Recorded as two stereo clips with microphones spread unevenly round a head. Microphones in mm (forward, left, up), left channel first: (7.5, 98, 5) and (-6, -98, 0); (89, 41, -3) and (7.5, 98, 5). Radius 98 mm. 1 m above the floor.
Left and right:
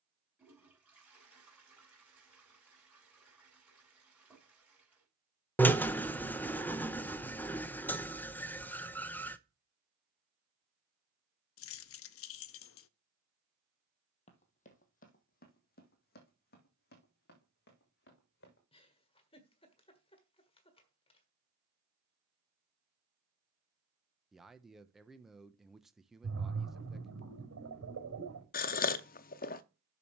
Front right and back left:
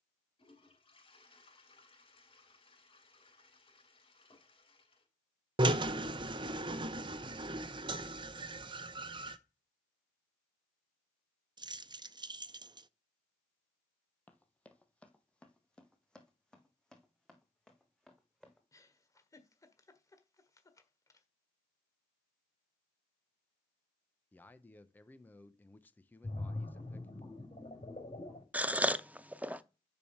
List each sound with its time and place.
0.4 s a toilet flushing: 10° right, 5.5 m
5.6 s a drill: 165° left, 0.5 m
11.6 s keys jangling: 100° left, 0.5 m
14.3 s running footsteps: 40° left, 1.5 m; by 18.6 s 50° left, 4 m
18.7 s a giggle: 25° left, 1.6 m
24.3 s a man speaking: 10° right, 0.8 m
26.2 s a splash: 80° right, 5 m
28.5 s a gasp: 80° left, 0.6 m